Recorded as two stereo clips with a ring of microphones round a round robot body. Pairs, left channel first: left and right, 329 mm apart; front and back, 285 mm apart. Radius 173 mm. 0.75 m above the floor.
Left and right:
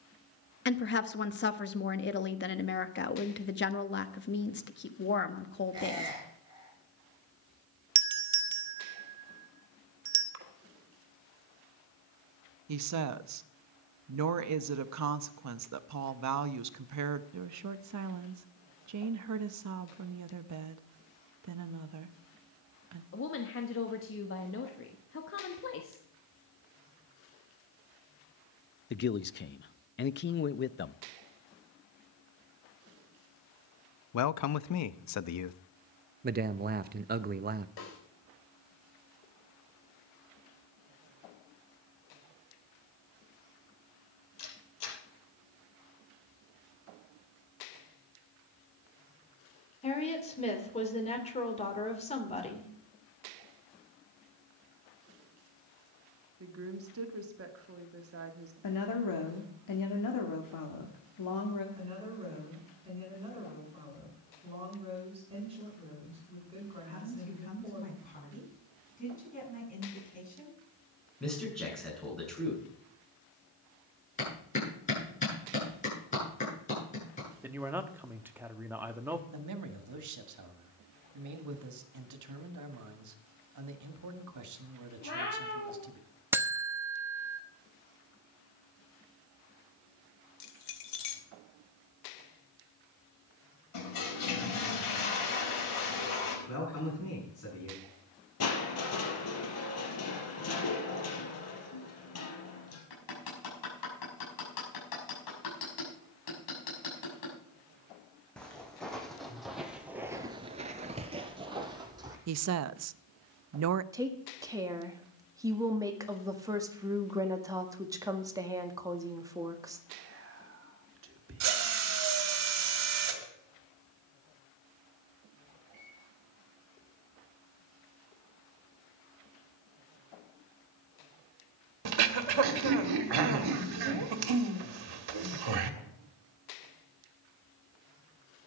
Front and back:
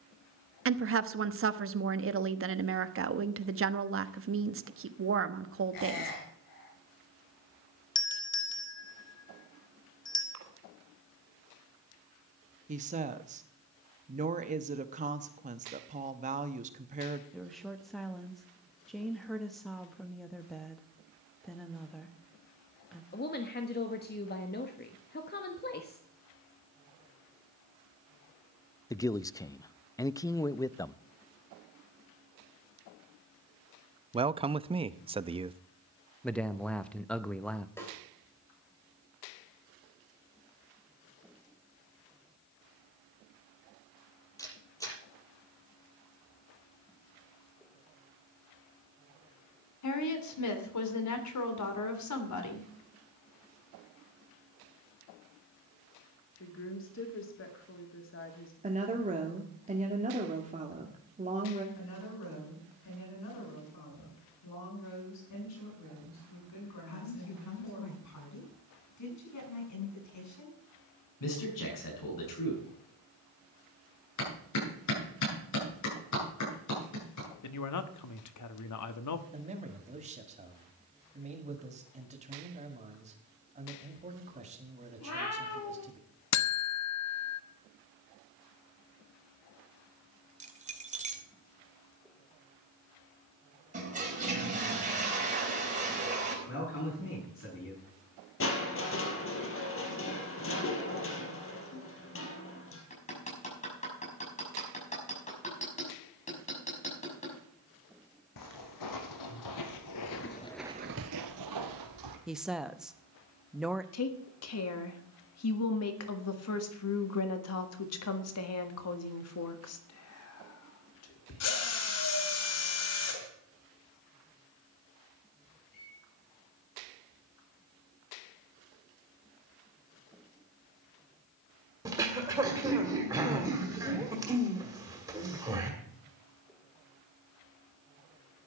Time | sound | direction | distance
0.7 | a woman speaking | 145° left | 1.1 m
5.7 | a squeak | 15° right | 5.5 m
8.0 | a doorbell | 75° right | 1.4 m
10.3 | a splash | 140° right | 1.6 m
12.7 | a woman speaking | 120° right | 0.8 m
17.3 | a woman speaking | 90° right | 0.8 m
23.1 | a woman speaking | 50° left | 1.4 m
28.9 | a man speaking | 70° left | 0.5 m
34.1 | a man speaking | 110° left | 0.6 m
36.2 | a man speaking | 80° right | 0.5 m
37.8 | a snare drum | 80° left | 4.5 m
44.4 | a camera shutter | 80° left | 6.5 m
49.8 | a woman speaking | 20° left | 2.5 m
56.4 | a woman speaking | 45° right | 1.9 m
58.6 | a woman speaking | 115° left | 1.9 m
61.8 | a woman speaking | 15° right | 8.5 m
66.9 | a woman speaking | 20° left | 7.5 m
71.2 | a man speaking | straight ahead | 7 m
74.2 | a clap | 20° left | 9.5 m
77.4 | a man speaking | 5° right | 1.3 m
79.3 | a man speaking | 115° right | 1.8 m
85.0 | a cat meowing | 30° left | 3.5 m
86.3 | a buzzer | 10° right | 1.1 m
90.4 | keys jangling | 115° left | 2 m
93.7 | a toilet flushing | 115° left | 5 m
96.5 | a man speaking | 40° left | 9 m
98.4 | crushing | 45° left | 3.5 m
102.9 | hammering | 65° left | 6 m
108.4 | footsteps | 5° left | 3 m
112.3 | a woman speaking | 95° right | 0.5 m
113.9 | a woman speaking | 10° right | 1.8 m
119.9 | whispering | 40° right | 2 m
121.4 | a drill | 45° right | 2 m
125.7 | a microwave | 5° left | 9 m
131.8 | throat clearing | 100° right | 1.5 m